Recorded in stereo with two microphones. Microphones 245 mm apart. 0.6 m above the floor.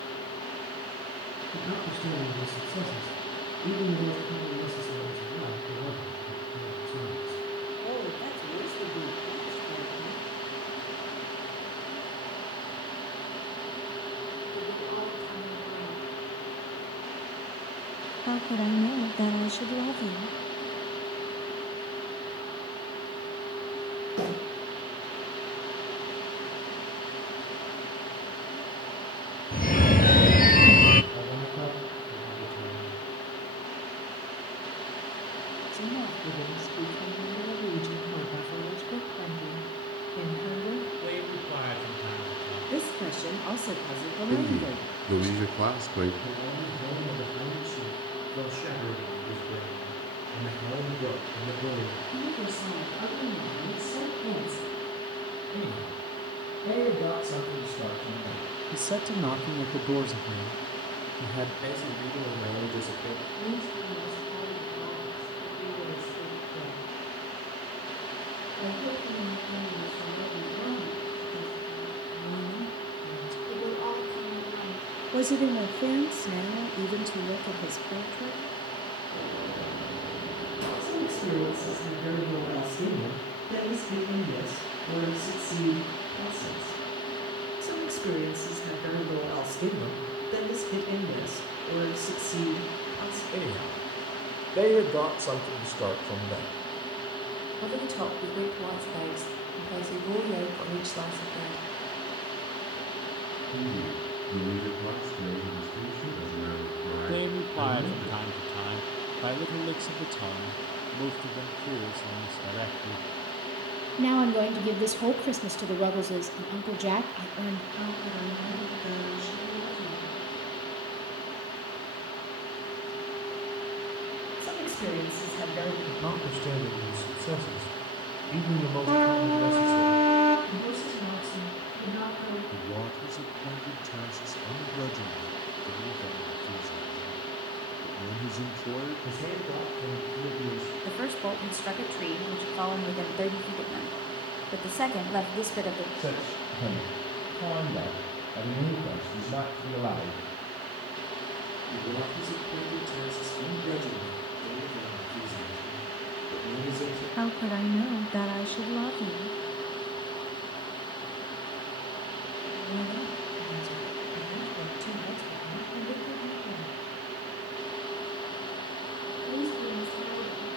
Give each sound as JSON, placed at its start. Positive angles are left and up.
{"t": 1.5, "sound": "a man speaking", "side_deg": -40, "distance_m": 8.0}
{"t": 7.8, "sound": "a woman speaking", "side_deg": 35, "distance_m": 1.8}
{"t": 14.5, "sound": "a woman speaking", "side_deg": 60, "distance_m": 2.0}
{"t": 18.3, "sound": "a woman speaking", "side_deg": 25, "distance_m": 0.6}
{"t": 24.2, "sound": "a bird", "side_deg": -70, "distance_m": 10.0}
{"t": 29.5, "sound": "a phone ringing", "side_deg": 35, "distance_m": 0.5}
{"t": 31.1, "sound": "a man speaking", "side_deg": -40, "distance_m": 5.5}
{"t": 35.7, "sound": "a woman speaking", "side_deg": 25, "distance_m": 1.5}
{"t": 41.0, "sound": "a man speaking", "side_deg": -45, "distance_m": 2.5}
{"t": 42.7, "sound": "a woman speaking", "side_deg": -5, "distance_m": 1.3}
{"t": 44.3, "sound": "a man speaking", "side_deg": -50, "distance_m": 0.9}
{"t": 46.2, "sound": "a man speaking", "side_deg": -55, "distance_m": 8.0}
{"t": 52.1, "sound": "a woman speaking", "side_deg": -20, "distance_m": 5.5}
{"t": 55.5, "sound": "a man speaking", "side_deg": -70, "distance_m": 8.5}
{"t": 58.7, "sound": "a man speaking", "side_deg": -15, "distance_m": 1.0}
{"t": 61.6, "sound": "a man speaking", "side_deg": -50, "distance_m": 2.0}
{"t": 63.2, "sound": "a woman speaking", "side_deg": 5, "distance_m": 2.5}
{"t": 68.6, "sound": "a woman speaking", "side_deg": -55, "distance_m": 2.0}
{"t": 72.1, "sound": "a woman speaking", "side_deg": 55, "distance_m": 1.5}
{"t": 73.5, "sound": "a woman speaking", "side_deg": 25, "distance_m": 2.5}
{"t": 75.1, "sound": "a woman speaking", "side_deg": -35, "distance_m": 1.0}
{"t": 79.1, "sound": "a gunshot", "side_deg": -70, "distance_m": 3.5}
{"t": 80.8, "sound": "a man speaking", "side_deg": -45, "distance_m": 6.0}
{"t": 87.6, "sound": "a man speaking", "side_deg": -65, "distance_m": 2.5}
{"t": 93.3, "sound": "a man speaking", "side_deg": -10, "distance_m": 1.9}
{"t": 97.6, "sound": "a woman speaking", "side_deg": -20, "distance_m": 3.0}
{"t": 103.5, "sound": "a man speaking", "side_deg": -85, "distance_m": 9.0}
{"t": 107.1, "sound": "a man speaking", "side_deg": -20, "distance_m": 0.7}
{"t": 114.0, "sound": "a woman speaking", "side_deg": -25, "distance_m": 1.2}
{"t": 117.8, "sound": "a woman speaking", "side_deg": -50, "distance_m": 3.5}
{"t": 124.4, "sound": "a man speaking", "side_deg": 5, "distance_m": 2.5}
{"t": 125.9, "sound": "a man speaking", "side_deg": -10, "distance_m": 2.5}
{"t": 128.9, "sound": "a trumpet", "side_deg": -25, "distance_m": 0.8}
{"t": 130.5, "sound": "a woman speaking", "side_deg": -85, "distance_m": 8.5}
{"t": 132.5, "sound": "a man speaking", "side_deg": 15, "distance_m": 1.1}
{"t": 139.0, "sound": "a man speaking", "side_deg": -35, "distance_m": 2.5}
{"t": 140.8, "sound": "a woman speaking", "side_deg": -5, "distance_m": 1.5}
{"t": 145.9, "sound": "a man speaking", "side_deg": -15, "distance_m": 2.5}
{"t": 151.7, "sound": "a man speaking", "side_deg": -45, "distance_m": 8.0}
{"t": 157.2, "sound": "a woman speaking", "side_deg": 5, "distance_m": 0.9}
{"t": 162.6, "sound": "a woman speaking", "side_deg": 40, "distance_m": 2.5}
{"t": 169.2, "sound": "a woman speaking", "side_deg": -65, "distance_m": 9.5}